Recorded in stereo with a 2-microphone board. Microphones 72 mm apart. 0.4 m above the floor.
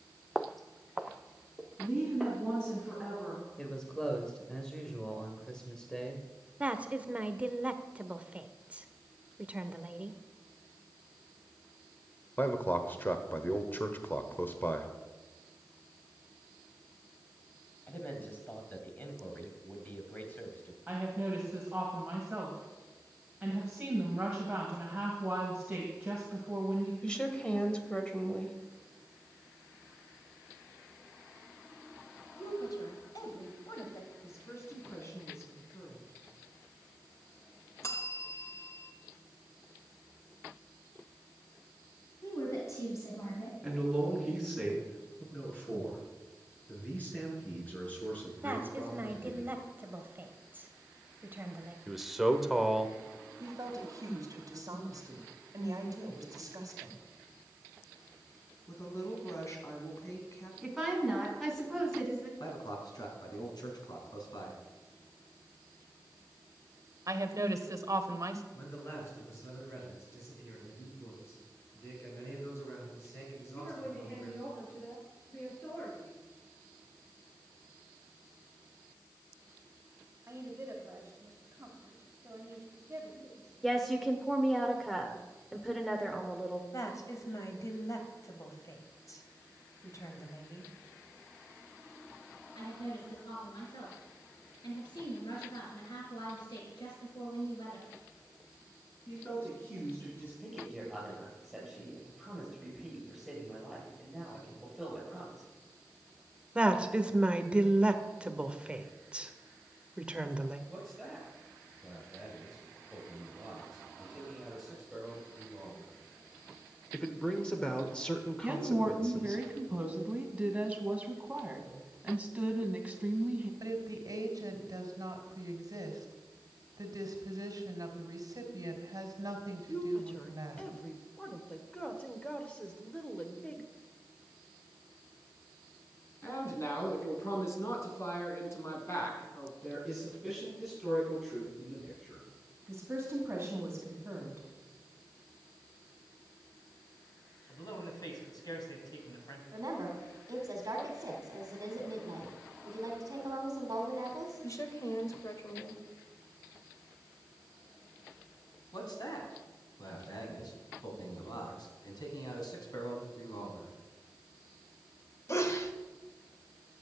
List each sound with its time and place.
0.3 s footsteps: 10° left (ahead or behind), 0.5 m; by 2.4 s 5° right (ahead or behind), 2 m
1.8 s a woman speaking: 5° left (ahead or behind), 4 m
3.6 s a man speaking: 10° left (ahead or behind), 1.5 m
6.6 s a woman speaking: 20° right (ahead or behind), 0.8 m
12.4 s a man speaking: 25° left (ahead or behind), 1.0 m
17.9 s a man speaking: 25° left (ahead or behind), 2.5 m
20.9 s a woman speaking: 15° right (ahead or behind), 2.5 m
27.0 s a woman speaking: 15° left (ahead or behind), 1.9 m
32.4 s a woman speaking: 60° left (ahead or behind), 2 m
34.2 s a woman speaking: 40° left (ahead or behind), 4 m
37.8 s a bell: 45° left (ahead or behind), 1.4 m
42.2 s a woman speaking: 45° left (ahead or behind), 3 m
43.6 s a man speaking: 5° left (ahead or behind), 5 m
45.2 s a man speaking: 20° left (ahead or behind), 5 m
48.4 s a woman speaking: 30° right (ahead or behind), 1.7 m
51.9 s a man speaking: centre (ahead or behind), 1.2 m
53.4 s a woman speaking: 60° right (ahead or behind), 2.5 m
58.7 s a woman speaking: 45° left (ahead or behind), 4 m
60.6 s a woman speaking: 5° left (ahead or behind), 4 m
62.4 s a man speaking: 75° left (ahead or behind), 3.5 m
67.1 s a woman speaking: 50° right (ahead or behind), 1.3 m
68.5 s a man speaking: 40° left (ahead or behind), 5.5 m
73.5 s a woman speaking: 30° left (ahead or behind), 7.5 m
80.3 s a woman speaking: 30° right (ahead or behind), 2.5 m
83.6 s a woman speaking: 5° left (ahead or behind), 1.2 m
86.7 s a woman speaking: 50° left (ahead or behind), 2.5 m
92.5 s a woman speaking: 80° left, 5.5 m
99.1 s a woman speaking: 30° left (ahead or behind), 5.5 m
100.4 s a man speaking: 5° left (ahead or behind), 7.5 m
106.5 s a woman speaking: 15° right (ahead or behind), 1.1 m
110.7 s a man speaking: 5° left (ahead or behind), 7 m
116.9 s a man speaking: 15° left (ahead or behind), 1.5 m
118.4 s a woman speaking: 20° right (ahead or behind), 2.5 m
123.6 s a woman speaking: 60° right (ahead or behind), 2.5 m
129.7 s a woman speaking: 15° left (ahead or behind), 1.4 m
136.2 s a man speaking: 40° left (ahead or behind), 3.5 m
139.6 s a man speaking: 5° left (ahead or behind), 8 m
142.7 s a woman speaking: 20° right (ahead or behind), 2.5 m
147.5 s a man speaking: 65° left (ahead or behind), 3.5 m
149.5 s a woman speaking: 55° right (ahead or behind), 2 m
154.4 s a woman speaking: 50° left (ahead or behind), 1.6 m
158.7 s a man speaking: 70° left (ahead or behind), 3.5 m
165.3 s a sneeze: 40° left (ahead or behind), 1.5 m